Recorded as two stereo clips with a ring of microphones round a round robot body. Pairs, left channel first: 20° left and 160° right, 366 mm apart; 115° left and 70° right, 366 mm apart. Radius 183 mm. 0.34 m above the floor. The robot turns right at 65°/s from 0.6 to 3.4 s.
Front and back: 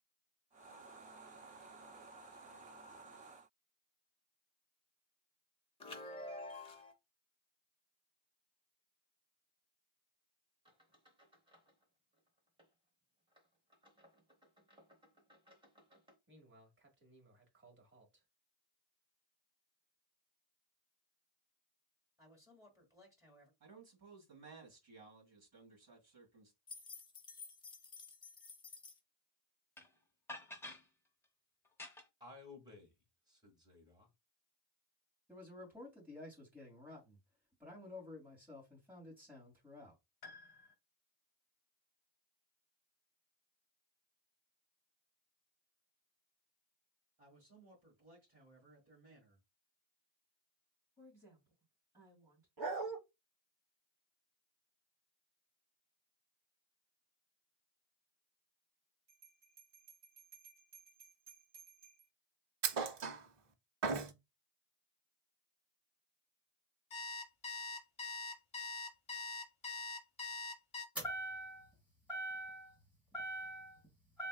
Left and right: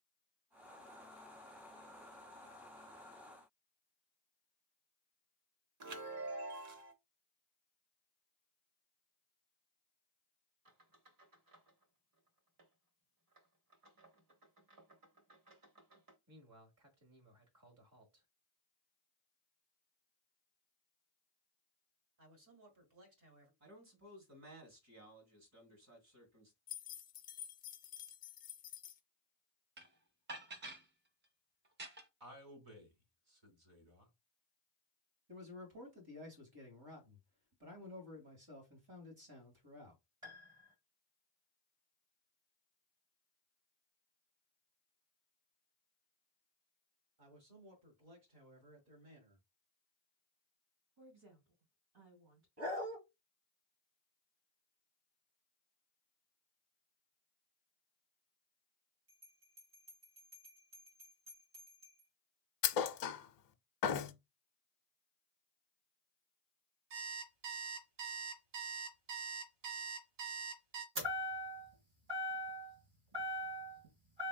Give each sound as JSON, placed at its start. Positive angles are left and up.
{"t": 5.8, "sound": "a chime", "azimuth_deg": -50, "distance_m": 0.7}
{"t": 10.7, "sound": "a squeak", "azimuth_deg": -85, "distance_m": 1.1}
{"t": 16.3, "sound": "a man speaking", "azimuth_deg": -105, "distance_m": 1.3}
{"t": 22.2, "sound": "a man speaking", "azimuth_deg": -80, "distance_m": 1.8}
{"t": 23.6, "sound": "a man speaking", "azimuth_deg": -110, "distance_m": 2.0}
{"t": 26.7, "sound": "keys jangling", "azimuth_deg": 85, "distance_m": 0.5}
{"t": 29.8, "sound": "dishes clattering", "azimuth_deg": -55, "distance_m": 0.6}
{"t": 32.2, "sound": "a man speaking", "azimuth_deg": -80, "distance_m": 1.5}
{"t": 35.3, "sound": "a man speaking", "azimuth_deg": -70, "distance_m": 2.5}
{"t": 40.2, "sound": "a piano", "azimuth_deg": 10, "distance_m": 0.9}
{"t": 47.2, "sound": "a man speaking", "azimuth_deg": -90, "distance_m": 1.9}
{"t": 51.0, "sound": "a woman speaking", "azimuth_deg": -80, "distance_m": 2.5}
{"t": 52.6, "sound": "a dog barking", "azimuth_deg": -120, "distance_m": 1.7}
{"t": 59.1, "sound": "a bell", "azimuth_deg": -90, "distance_m": 2.0}
{"t": 62.6, "sound": "a thud", "azimuth_deg": 155, "distance_m": 0.6}
{"t": 66.9, "sound": "an alarm clock", "azimuth_deg": -50, "distance_m": 1.0}
{"t": 71.0, "sound": "a chime", "azimuth_deg": -70, "distance_m": 1.9}